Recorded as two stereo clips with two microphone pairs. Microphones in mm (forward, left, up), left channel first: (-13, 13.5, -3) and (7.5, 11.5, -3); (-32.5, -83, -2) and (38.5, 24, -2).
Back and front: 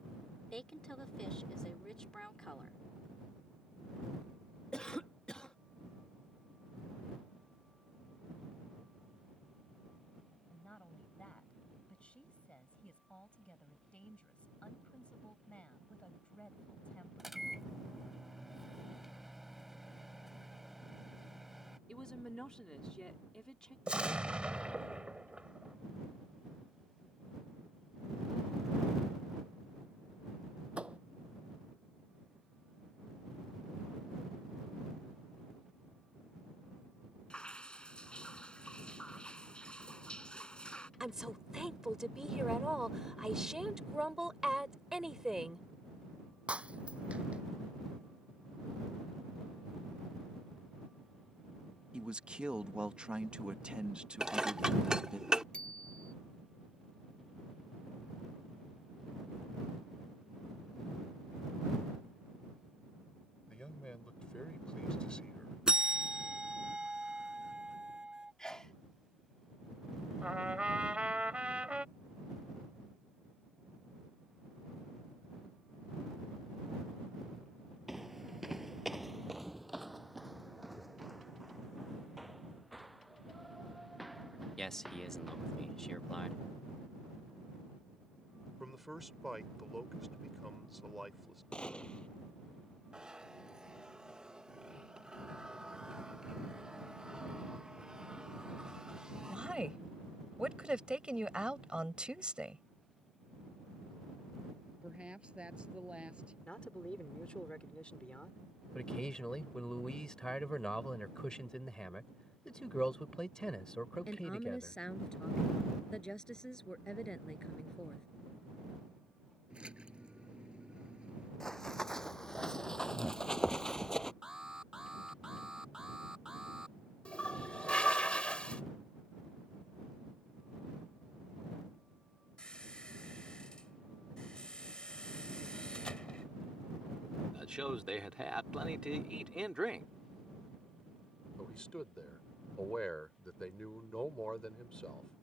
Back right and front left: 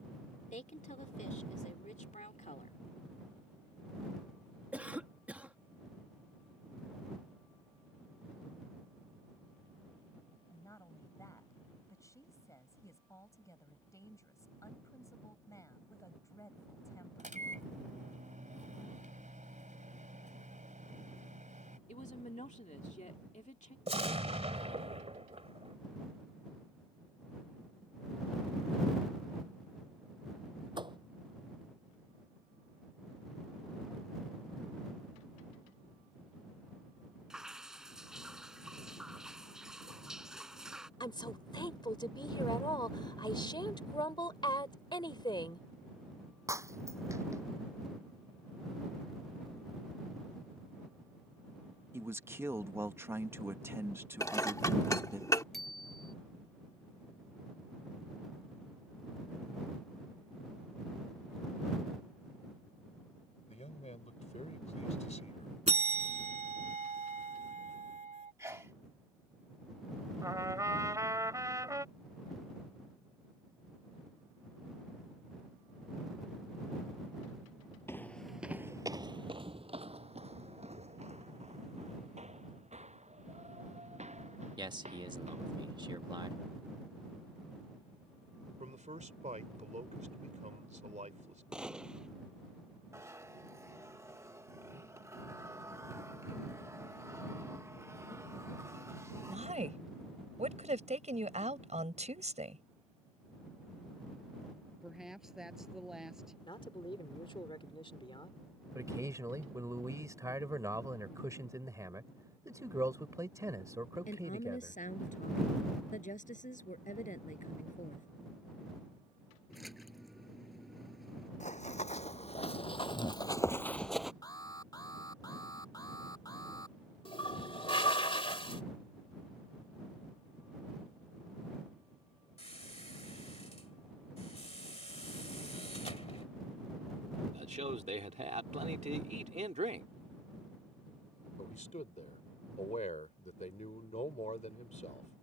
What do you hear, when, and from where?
0.5 s a woman speaking: 135° right
4.7 s a cough: 135° left
10.5 s a woman speaking: 170° left
17.2 s a microwave: 70° left
21.9 s a woman speaking: 140° right
23.9 s an explosion: 20° left
30.8 s a thud: 5° left
37.3 s dripping: 140° left
41.0 s a woman speaking: 70° right
46.5 s breaking glass: 10° right
51.9 s a man speaking: 15° right
54.2 s dishes clattering: 60° right
55.5 s a bicycle bell: 145° left
63.5 s a man speaking: 150° right
65.7 s a bell: 35° left
68.4 s a sneeze: 120° left
70.2 s a trumpet: 10° right
77.9 s footsteps: 80° right; by 85.5 s 85° left
84.6 s a man speaking: 105° left
88.6 s a man speaking: 75° left
91.5 s a gunshot: 140° left
92.9 s a zipper: 5° right
99.3 s a woman speaking: 30° left
104.8 s a woman speaking: 30° right
106.5 s a man speaking: 170° right
108.8 s a man speaking: 120° left
114.1 s a woman speaking: 135° right
119.5 s a splash: 35° right
121.4 s running footsteps: 125° right; by 124.1 s 140° left
124.2 s an alarm: 60° right
127.0 s a toilet flushing: 170° right
132.4 s a squeak: 155° right
137.3 s a man speaking: 30° left
141.4 s a man speaking: 145° right